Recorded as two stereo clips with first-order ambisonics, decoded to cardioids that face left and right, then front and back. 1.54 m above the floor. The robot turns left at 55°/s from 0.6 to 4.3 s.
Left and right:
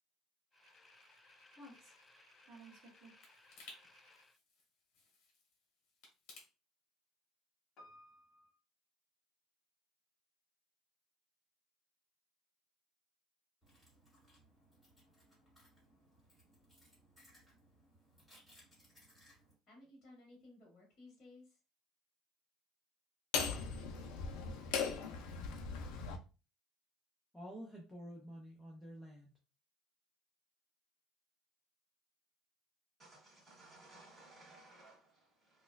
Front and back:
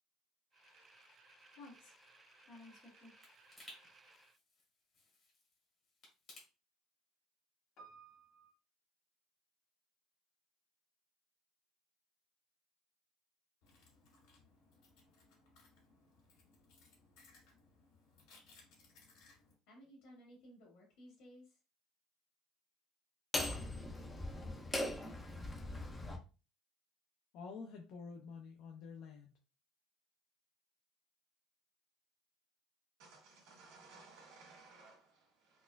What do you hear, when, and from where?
1.6 s a woman speaking: 5° left, 1.2 m; by 3.1 s 80° right, 1.2 m
3.2 s a pop: 115° left, 1.3 m; by 6.5 s 55° left, 1.3 m
7.8 s a piano: 40° left, 1.3 m
13.6 s cutlery clinking: straight ahead, 2.5 m
19.7 s a woman speaking: 30° left, 1.6 m
23.3 s hammering: 80° left, 0.5 m
27.3 s a woman speaking: straight ahead, 0.6 m
33.0 s sawing: 170° right, 1.8 m